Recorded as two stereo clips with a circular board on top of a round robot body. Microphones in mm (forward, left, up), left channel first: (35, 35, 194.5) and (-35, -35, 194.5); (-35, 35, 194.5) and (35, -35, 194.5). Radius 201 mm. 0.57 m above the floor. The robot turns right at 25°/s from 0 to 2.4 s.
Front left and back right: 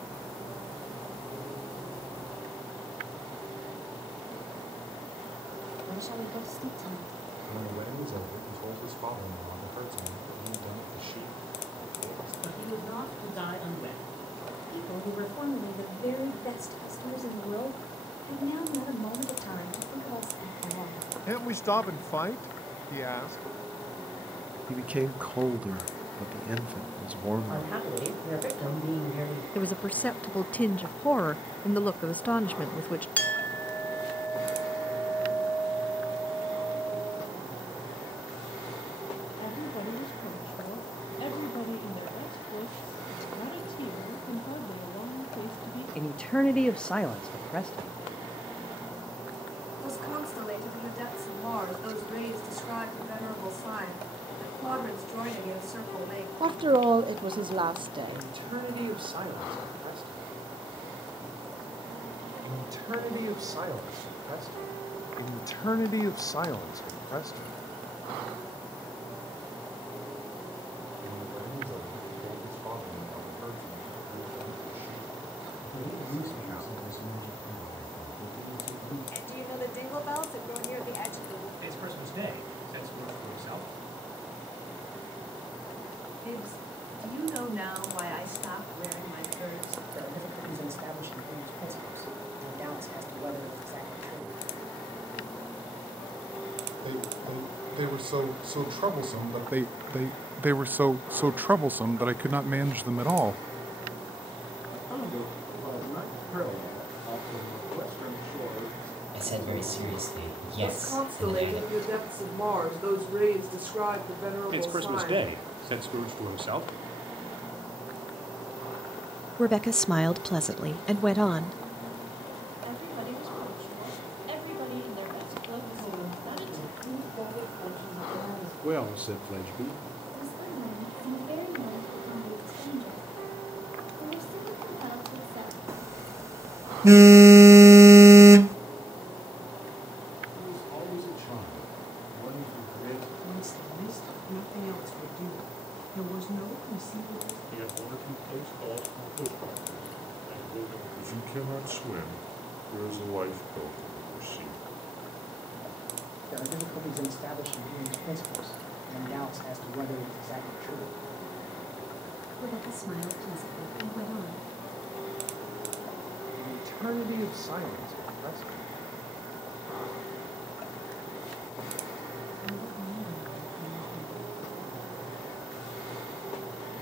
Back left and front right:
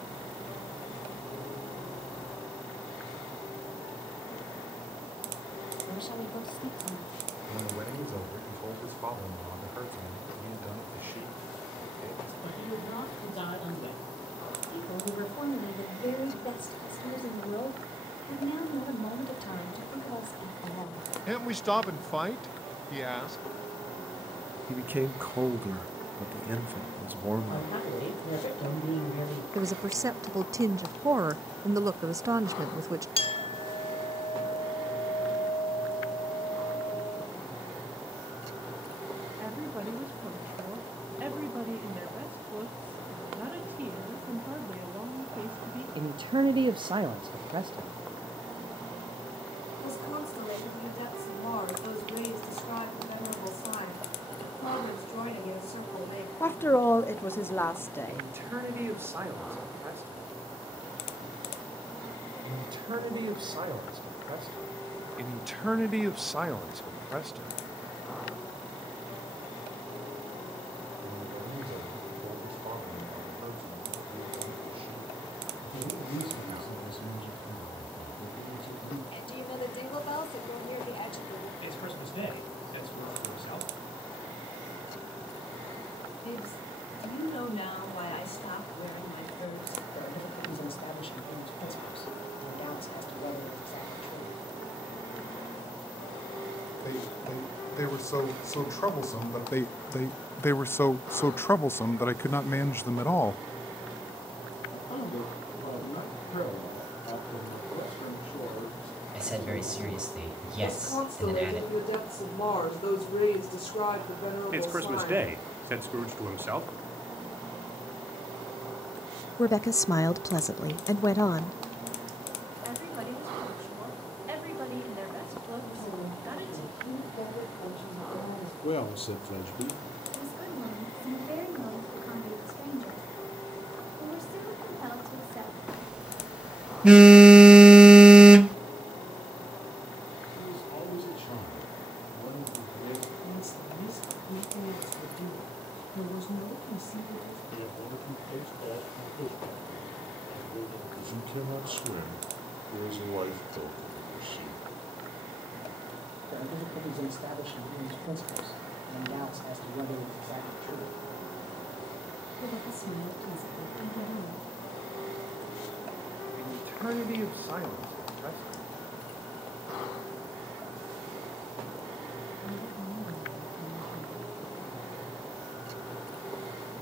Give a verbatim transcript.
I wish I would go to sleep time. When the wedding was over, he told his father-in-law the herdsman that he had done with the sheep. But he was not to die unwedded. People who were formerly the very best customers in the world had now not a moment of time to think about sleep alone. Can't we stop and fight? He asked. He became colder, but the infant was warmer. Unhappily, the victim being very... There was a perceptible tinge of horror in the look of astonishment with which... Everybody was comfortable. Everybody in their best clothes. Not a tear, and hardly a long face to be... An eternity of silence oppressed him. Was constellated in the depths of Mars, those rays described the venerable sign. Quadrants joining in a circle made. After all, it was his last day. Eternity of silence oppressed him. An eternity of silence oppressed him. An eternity of silence oppressed him. Do you know the dingle bells that go near the edge of the... It's Christmas Day, since we're for yourself. Kids, do you know now why I stopped wearing my furs? The difficulties in establishing these principles. No doubts as to whether it's exactly true. They, they, they were so, so troublesome that they, they, they were so, so troublesome that I could not manage them at all. I said very seriously, yes. Constellated in the depths of Mars, those rays describe the venerable It's Christmas sign. Day, said Scrooge to himself. Rebecca smiled pleasantly and went on. Everybody was punctual. Everybody in their best clothes. Got it? Well, said Fledgeby. This good man seemed very nice behind the stranger. They were simply compelled to accept. Eternity of silence oppressed him.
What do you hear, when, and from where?
5.9 s a woman speaking: 170° left, 2.5 m
7.5 s a man speaking: 115° right, 3 m
12.4 s a man speaking: 115° left, 4 m
14.7 s a woman speaking: 100° left, 3 m
21.3 s a man speaking: 50° left, 0.8 m
24.7 s a man speaking: 80° right, 1.2 m
27.5 s a woman speaking: 140° left, 3.5 m
29.6 s a woman speaking: 20° right, 0.6 m
33.2 s a clink: 120° left, 1.2 m
39.4 s a woman speaking: 25° left, 1.5 m
46.0 s a man speaking: 35° right, 0.8 m
49.8 s a woman speaking: 135° left, 7 m
56.4 s a woman speaking: 160° right, 1.3 m
58.1 s a man speaking: 110° right, 3 m
62.4 s a man speaking: 85° right, 2.5 m
65.2 s a man speaking: 40° left, 0.8 m
71.0 s a man speaking: 70° right, 3 m
75.6 s a man speaking: 100° left, 6 m
79.1 s a woman speaking: 110° left, 2.5 m
81.6 s a man speaking: 165° left, 4.5 m
86.2 s a woman speaking: 145° left, 7 m
90.0 s a man speaking: 160° left, 3.5 m
96.8 s a man speaking: 165° right, 3 m
99.5 s a man speaking: 170° left, 0.6 m
104.7 s a man speaking: 120° left, 7 m
109.1 s a man speaking: 125° right, 4.5 m
110.6 s a woman speaking: 150° left, 3 m
114.5 s a man speaking: 110° right, 1.7 m
119.4 s a woman speaking: 120° left, 0.6 m
122.6 s a woman speaking: 110° right, 4 m
125.7 s a woman speaking: 110° left, 6 m
128.6 s a man speaking: 145° left, 1.7 m
130.1 s a woman speaking: 115° right, 3.5 m
135.7 s a phone buzzing: 115° right, 1.1 m
140.3 s a man speaking: 110° left, 6.5 m
143.2 s a woman speaking: 125° left, 6.5 m
147.5 s a man speaking: 125° left, 4.5 m
151.0 s a man speaking: 75° right, 3 m
156.3 s a man speaking: 45° right, 2.5 m
162.4 s a woman speaking: 135° left, 7.5 m
166.4 s a man speaking: 110° right, 1.6 m
172.4 s a woman speaking: 165° left, 5.5 m